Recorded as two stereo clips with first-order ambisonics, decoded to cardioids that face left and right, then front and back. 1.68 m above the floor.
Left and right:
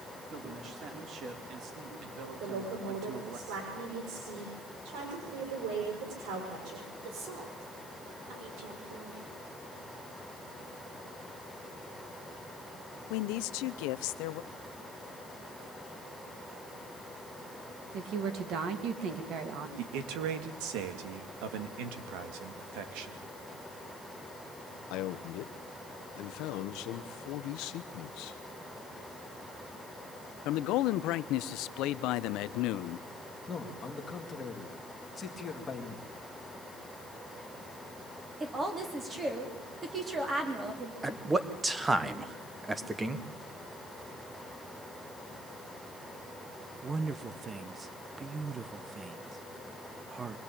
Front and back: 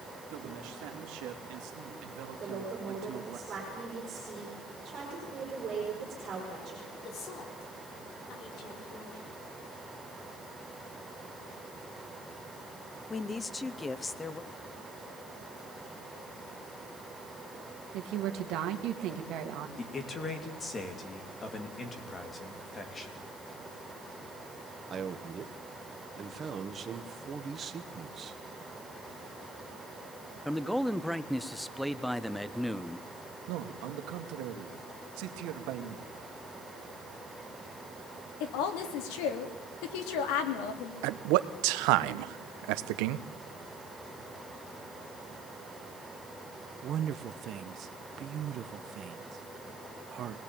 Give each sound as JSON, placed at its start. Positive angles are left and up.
{"t": 0.3, "sound": "a man speaking", "azimuth_deg": -155, "distance_m": 3.0}
{"t": 2.4, "sound": "a woman speaking", "azimuth_deg": -115, "distance_m": 6.0}
{"t": 7.0, "sound": "a woman speaking", "azimuth_deg": -50, "distance_m": 5.5}
{"t": 13.1, "sound": "a woman speaking", "azimuth_deg": 75, "distance_m": 0.8}
{"t": 17.9, "sound": "a woman speaking", "azimuth_deg": -140, "distance_m": 2.5}
{"t": 19.8, "sound": "a man speaking", "azimuth_deg": -75, "distance_m": 2.5}
{"t": 24.9, "sound": "a man speaking", "azimuth_deg": 115, "distance_m": 1.0}
{"t": 30.4, "sound": "a man speaking", "azimuth_deg": 90, "distance_m": 0.7}
{"t": 33.5, "sound": "a man speaking", "azimuth_deg": 160, "distance_m": 2.0}
{"t": 38.4, "sound": "a woman speaking", "azimuth_deg": -15, "distance_m": 3.5}
{"t": 41.0, "sound": "a man speaking", "azimuth_deg": -170, "distance_m": 1.3}
{"t": 46.8, "sound": "a man speaking", "azimuth_deg": -155, "distance_m": 0.7}